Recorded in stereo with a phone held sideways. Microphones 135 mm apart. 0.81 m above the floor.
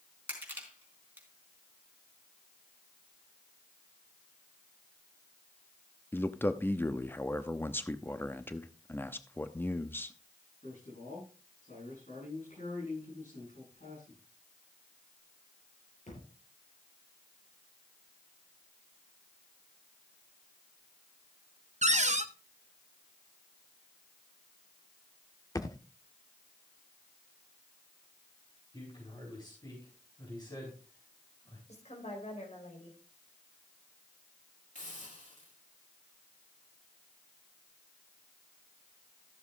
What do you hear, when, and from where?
0.3 s crushing: 15° right (ahead or behind), 4 m
6.1 s a man speaking: 15° left (ahead or behind), 0.8 m
10.6 s a man speaking: 80° left, 9 m
16.1 s a thud: 60° left (ahead or behind), 6 m
21.8 s a cupboard door: 60° right (ahead or behind), 0.8 m
25.6 s a thud: 25° left (ahead or behind), 0.8 m
28.7 s a man speaking: 30° left (ahead or behind), 5 m
31.7 s a woman speaking: 55° left (ahead or behind), 4 m
34.8 s a hiss: 65° left (ahead or behind), 3.5 m